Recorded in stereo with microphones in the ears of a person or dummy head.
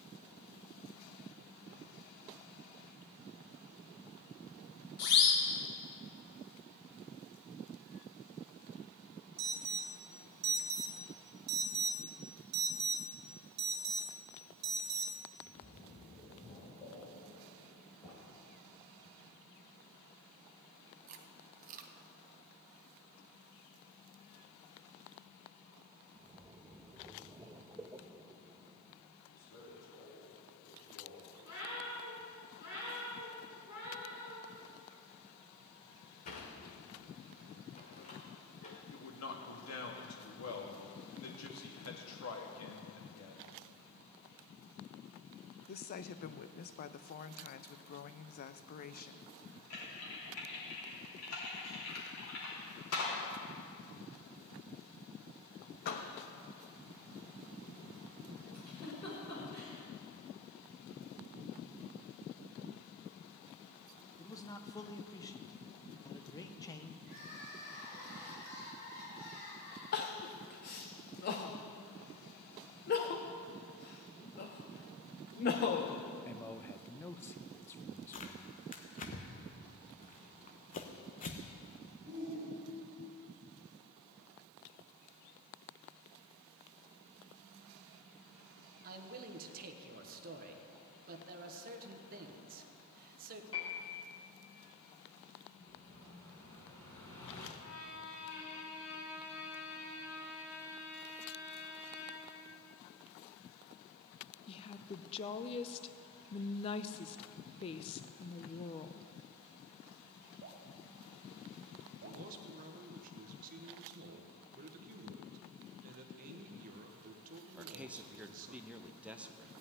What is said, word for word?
This sight had been witnessed by the Florentines with growing exasperation. It was not fully appreciated, but a great change. No! M O had no secrets from this room. I'm willing to take your story, but there are certain things, certain... The jolliest, the nicest face in the world. Lost revolution is exceedingly small, but it accumulates, and at any era the total... Our case appeared to be nearly desperate.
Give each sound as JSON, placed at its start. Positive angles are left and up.
{"t": 5.0, "sound": "a siren", "side_deg": 60, "distance_m": 2.5}
{"t": 9.4, "sound": "an alarm", "side_deg": -55, "distance_m": 1.2}
{"t": 15.4, "sound": "a splash", "side_deg": 20, "distance_m": 5.0}
{"t": 21.1, "sound": "chewing", "side_deg": -45, "distance_m": 0.9}
{"t": 26.1, "sound": "a splash", "side_deg": -15, "distance_m": 0.6}
{"t": 29.3, "sound": "a man speaking", "side_deg": 75, "distance_m": 4.0}
{"t": 31.4, "sound": "a cat meowing", "side_deg": 60, "distance_m": 6.0}
{"t": 36.2, "sound": "a sliding door", "side_deg": 45, "distance_m": 1.8}
{"t": 38.9, "sound": "a man speaking", "side_deg": 80, "distance_m": 2.0}
{"t": 45.7, "sound": "a woman speaking", "side_deg": 50, "distance_m": 0.6}
{"t": 49.7, "sound": "typing on a keyboard", "side_deg": 85, "distance_m": 3.0}
{"t": 55.9, "sound": "a door slam", "side_deg": 60, "distance_m": 1.1}
{"t": 58.5, "sound": "a giggle", "side_deg": 30, "distance_m": 5.0}
{"t": 64.2, "sound": "a man speaking", "side_deg": 20, "distance_m": 0.8}
{"t": 67.0, "sound": "crying", "side_deg": 50, "distance_m": 5.5}
{"t": 69.9, "sound": "crying", "side_deg": 50, "distance_m": 0.8}
{"t": 76.2, "sound": "a man speaking", "side_deg": 10, "distance_m": 0.6}
{"t": 78.1, "sound": "tearing paper", "side_deg": 40, "distance_m": 1.0}
{"t": 82.0, "sound": "a shout", "side_deg": 45, "distance_m": 4.5}
{"t": 88.8, "sound": "a man speaking", "side_deg": -50, "distance_m": 1.0}
{"t": 93.5, "sound": "a piano", "side_deg": 30, "distance_m": 2.5}
{"t": 95.6, "sound": "an explosion", "side_deg": 15, "distance_m": 2.5}
{"t": 97.6, "sound": "a violin", "side_deg": 85, "distance_m": 4.0}
{"t": 104.5, "sound": "a woman speaking", "side_deg": 25, "distance_m": 0.5}
{"t": 110.4, "sound": "dripping", "side_deg": -50, "distance_m": 1.1}
{"t": 112.0, "sound": "a man speaking", "side_deg": -50, "distance_m": 1.0}
{"t": 117.5, "sound": "a man speaking", "side_deg": -10, "distance_m": 0.5}